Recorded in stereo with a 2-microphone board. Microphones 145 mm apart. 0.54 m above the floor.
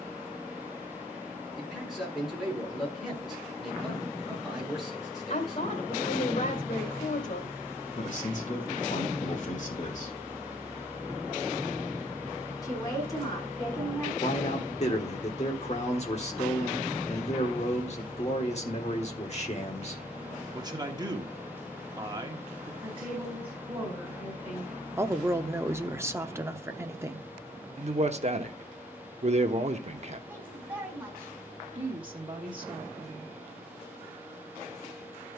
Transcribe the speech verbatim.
It packs up into a roll of canvas, a puddle of five or six sticks. I thought it was going to be raspberry cordial. What a sensitive, remarkable face it is. She waved him off, begging him to cry out bitterly that their crowns were stolen and their robes of glorious memories were shams. What should I do? I? Her table was forward, I think. All the world knows you are soft enough for anything. In the West Attic, where they have always been kept. Thank you very much. Please, somebody stop me.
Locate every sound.
1.6 s a man speaking: centre (ahead or behind), 6 m
5.3 s a woman speaking: 60° left (ahead or behind), 1.9 m
8.0 s a man speaking: 60° left (ahead or behind), 2.5 m
12.6 s a woman speaking: 20° left (ahead or behind), 6 m
14.2 s a man speaking: 45° left (ahead or behind), 1.4 m
20.5 s a man speaking: 25° right (ahead or behind), 1.3 m
22.8 s a woman speaking: 10° right (ahead or behind), 4.5 m
25.0 s a woman speaking: 15° right (ahead or behind), 0.7 m
27.8 s a man speaking: 45° right (ahead or behind), 0.9 m
30.3 s a woman speaking: 15° right (ahead or behind), 5 m
31.8 s a woman speaking: 35° right (ahead or behind), 1.3 m